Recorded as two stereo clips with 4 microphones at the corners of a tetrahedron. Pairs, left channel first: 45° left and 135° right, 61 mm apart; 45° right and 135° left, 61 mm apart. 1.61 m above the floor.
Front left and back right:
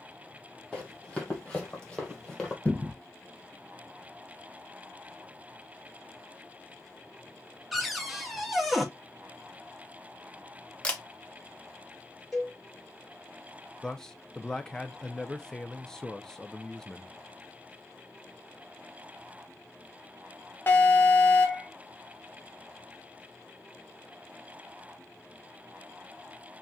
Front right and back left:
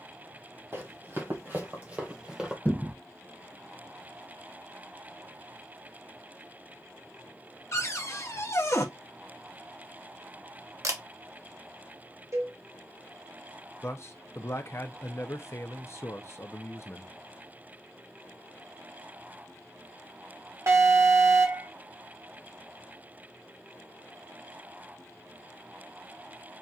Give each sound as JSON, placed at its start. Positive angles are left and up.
{"t": 0.7, "sound": "running footsteps", "azimuth_deg": 120, "distance_m": 2.5}
{"t": 2.6, "sound": "a thud", "azimuth_deg": -10, "distance_m": 1.8}
{"t": 7.7, "sound": "a cupboard door", "azimuth_deg": -45, "distance_m": 0.7}
{"t": 10.8, "sound": "a camera shutter", "azimuth_deg": 115, "distance_m": 0.8}
{"t": 12.3, "sound": "a cowbell", "azimuth_deg": 135, "distance_m": 2.0}
{"t": 13.8, "sound": "a man speaking", "azimuth_deg": -30, "distance_m": 0.6}
{"t": 20.7, "sound": "an alarm", "azimuth_deg": 100, "distance_m": 0.8}